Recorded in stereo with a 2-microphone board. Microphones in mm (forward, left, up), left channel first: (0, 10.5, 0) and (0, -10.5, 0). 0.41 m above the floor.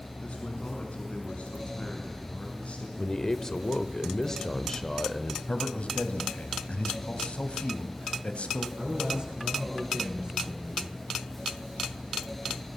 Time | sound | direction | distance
0.2 | a man speaking | 75° left (ahead or behind) | 4.5 m
3.0 | a man speaking | 25° left (ahead or behind) | 1.2 m
5.5 | a man speaking | 65° left (ahead or behind) | 2.0 m
8.8 | a man speaking | 40° right (ahead or behind) | 6 m